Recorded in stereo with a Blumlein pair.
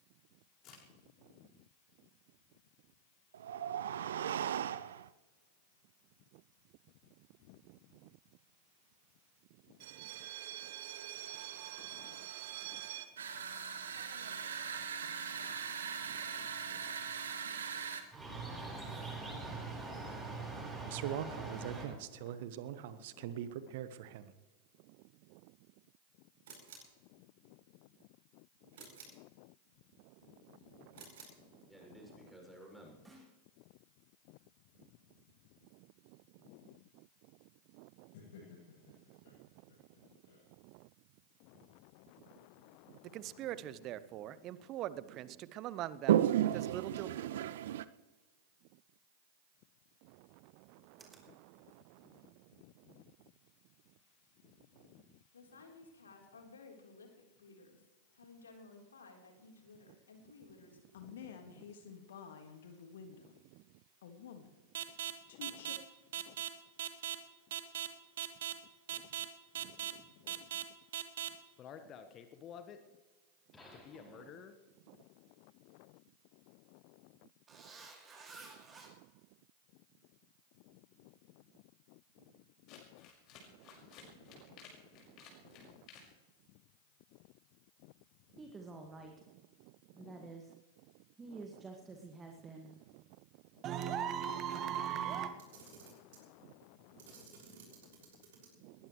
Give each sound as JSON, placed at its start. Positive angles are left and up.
{"t": 0.6, "sound": "a crack", "azimuth_deg": 35, "distance_m": 5.5}
{"t": 3.3, "sound": "a whoosh", "azimuth_deg": -65, "distance_m": 0.6}
{"t": 9.8, "sound": "a bell", "azimuth_deg": -55, "distance_m": 1.3}
{"t": 13.2, "sound": "crushing", "azimuth_deg": -70, "distance_m": 1.7}
{"t": 18.1, "sound": "a bird", "azimuth_deg": -10, "distance_m": 9.5}
{"t": 20.9, "sound": "a man speaking", "azimuth_deg": -50, "distance_m": 1.2}
{"t": 26.5, "sound": "a camera shutter", "azimuth_deg": -60, "distance_m": 9.5}
{"t": 31.7, "sound": "a man speaking", "azimuth_deg": 0, "distance_m": 6.5}
{"t": 33.0, "sound": "a snare drum", "azimuth_deg": -10, "distance_m": 9.0}
{"t": 38.1, "sound": "laughter", "azimuth_deg": 55, "distance_m": 7.5}
{"t": 43.0, "sound": "a man speaking", "azimuth_deg": -35, "distance_m": 0.8}
{"t": 46.1, "sound": "a toilet flushing", "azimuth_deg": -55, "distance_m": 0.6}
{"t": 51.0, "sound": "a finger snap", "azimuth_deg": -15, "distance_m": 3.5}
{"t": 55.3, "sound": "a woman speaking", "azimuth_deg": 70, "distance_m": 4.0}
{"t": 60.9, "sound": "a woman speaking", "azimuth_deg": 60, "distance_m": 1.8}
{"t": 64.8, "sound": "an alarm", "azimuth_deg": -60, "distance_m": 1.4}
{"t": 71.6, "sound": "a man speaking", "azimuth_deg": 30, "distance_m": 1.4}
{"t": 73.5, "sound": "a gunshot", "azimuth_deg": 15, "distance_m": 7.0}
{"t": 77.5, "sound": "a zipper", "azimuth_deg": -20, "distance_m": 5.5}
{"t": 82.7, "sound": "crumpling", "azimuth_deg": 40, "distance_m": 5.5}
{"t": 88.4, "sound": "a woman speaking", "azimuth_deg": -15, "distance_m": 2.0}
{"t": 93.6, "sound": "a clap", "azimuth_deg": -30, "distance_m": 1.5}
{"t": 95.4, "sound": "a camera shutter", "azimuth_deg": -55, "distance_m": 6.0}